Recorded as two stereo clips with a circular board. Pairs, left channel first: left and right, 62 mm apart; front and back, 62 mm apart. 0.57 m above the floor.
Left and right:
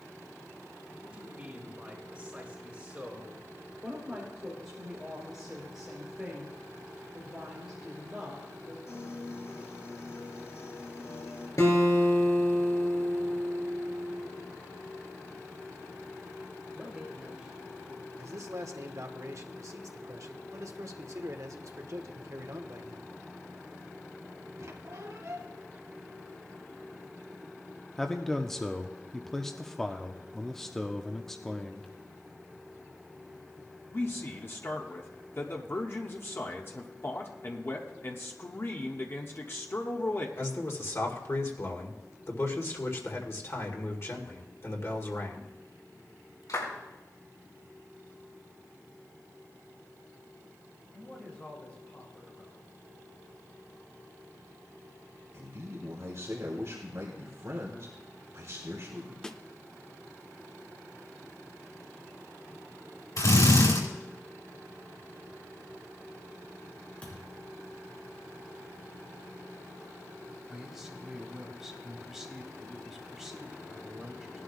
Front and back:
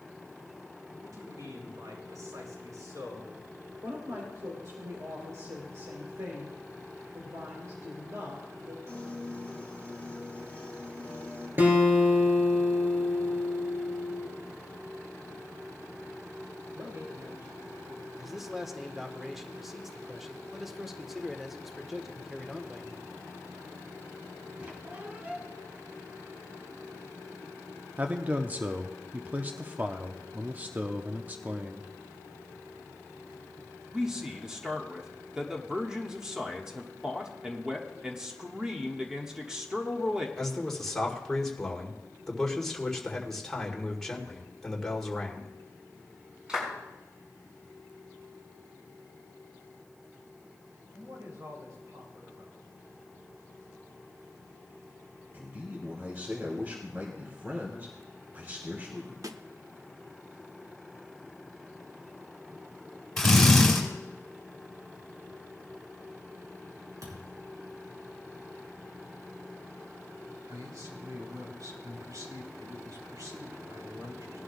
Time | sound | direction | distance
1.0 | a man speaking | 165° right | 6 m
3.8 | a woman speaking | 170° right | 3 m
8.9 | a piano | 70° left | 3 m
11.6 | a guitar | 125° left | 3 m
16.7 | a man speaking | 170° right | 4.5 m
18.2 | a man speaking | 95° right | 1.1 m
24.6 | a squeak | 120° right | 2 m
28.0 | a man speaking | 165° left | 0.6 m
33.9 | a man speaking | 105° left | 1.2 m
40.4 | a man speaking | 80° left | 1.9 m
46.5 | a clap | 100° left | 5 m
50.9 | a man speaking | 150° left | 5.5 m
55.3 | a man speaking | 125° right | 2.5 m
59.2 | a snare drum | 170° left | 0.6 m
63.2 | a drill | 85° left | 4.5 m
67.0 | a thud | 155° left | 3.5 m
70.5 | a man speaking | 175° right | 3 m